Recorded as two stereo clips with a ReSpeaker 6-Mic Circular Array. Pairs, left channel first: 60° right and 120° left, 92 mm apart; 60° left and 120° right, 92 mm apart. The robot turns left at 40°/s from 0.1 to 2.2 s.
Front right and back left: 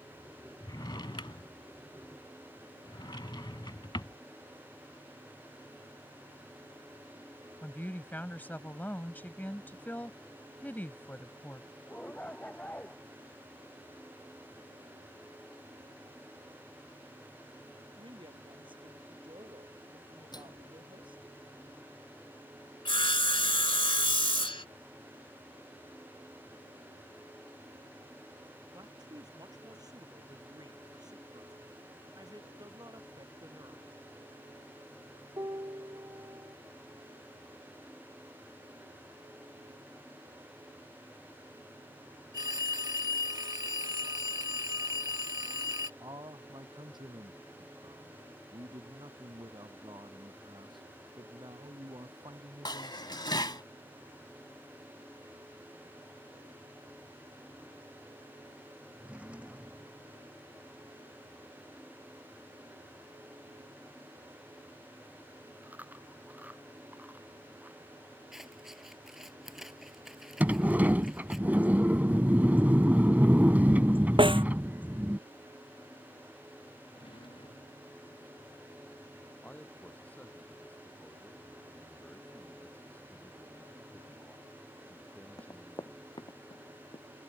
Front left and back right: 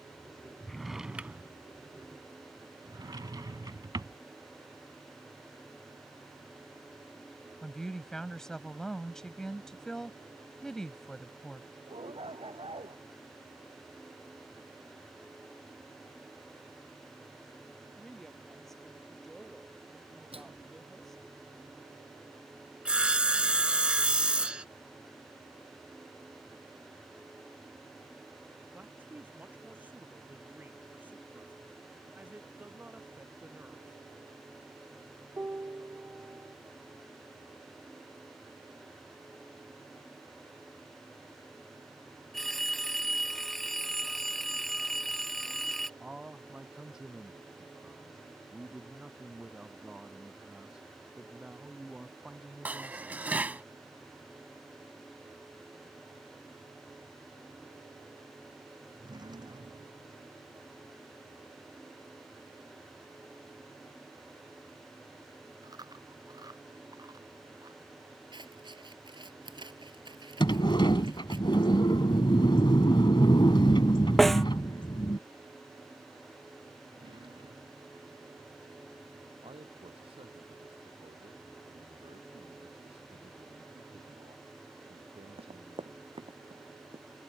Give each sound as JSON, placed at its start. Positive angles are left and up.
{"t": 0.6, "sound": "a drawer", "azimuth_deg": -20}
{"t": 7.6, "sound": "a woman speaking", "azimuth_deg": -15}
{"t": 11.9, "sound": "a shout", "azimuth_deg": -135}
{"t": 18.0, "sound": "a woman speaking", "azimuth_deg": 145}
{"t": 20.3, "sound": "a microwave", "azimuth_deg": -105}
{"t": 22.9, "sound": "sawing", "azimuth_deg": -40}
{"t": 28.7, "sound": "a man speaking", "azimuth_deg": 165}
{"t": 35.4, "sound": "a piano", "azimuth_deg": 170}
{"t": 42.3, "sound": "a phone ringing", "azimuth_deg": 145}
{"t": 46.0, "sound": "a man speaking", "azimuth_deg": 160}
{"t": 52.6, "sound": "dishes clattering", "azimuth_deg": -50}
{"t": 58.9, "sound": "a drawer", "azimuth_deg": -165}
{"t": 65.6, "sound": "chewing", "azimuth_deg": -170}
{"t": 68.3, "sound": "scissors", "azimuth_deg": -155}
{"t": 70.4, "sound": "a sliding door", "azimuth_deg": 50}
{"t": 74.2, "sound": "a snare drum", "azimuth_deg": 150}
{"t": 76.9, "sound": "a drawer", "azimuth_deg": -90}
{"t": 79.4, "sound": "a man speaking", "azimuth_deg": -135}
{"t": 85.4, "sound": "running footsteps", "azimuth_deg": -115}